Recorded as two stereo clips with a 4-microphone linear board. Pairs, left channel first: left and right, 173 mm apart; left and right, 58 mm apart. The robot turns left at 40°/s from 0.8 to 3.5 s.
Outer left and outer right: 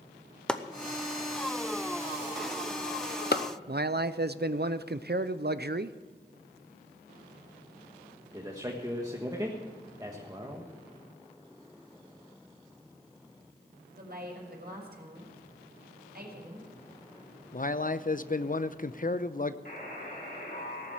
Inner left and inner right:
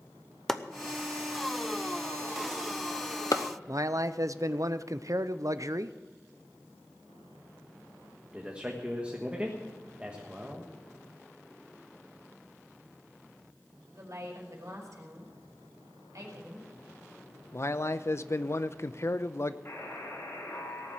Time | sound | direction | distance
0.5 | chopping | 5° left (ahead or behind) | 0.7 m
3.7 | a man speaking | 70° right (ahead or behind) | 0.6 m
8.3 | a man speaking | 20° right (ahead or behind) | 1.6 m
13.9 | a woman speaking | 65° right (ahead or behind) | 5 m
17.5 | a man speaking | 50° left (ahead or behind) | 0.6 m
19.6 | a buzzer | 55° left (ahead or behind) | 7 m